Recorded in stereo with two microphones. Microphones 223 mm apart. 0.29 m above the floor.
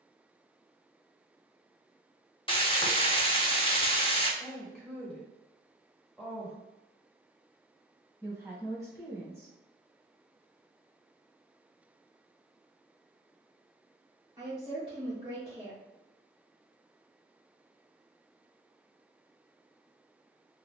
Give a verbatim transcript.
Oh, I could. Oh, You've had no experience. I observed him with great care.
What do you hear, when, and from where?
2.5 s frying: 25° left (ahead or behind), 0.6 m
4.4 s a woman speaking: 5° left (ahead or behind), 0.9 m
8.2 s a woman speaking: 10° right (ahead or behind), 1.5 m
14.4 s a woman speaking: 25° right (ahead or behind), 1.6 m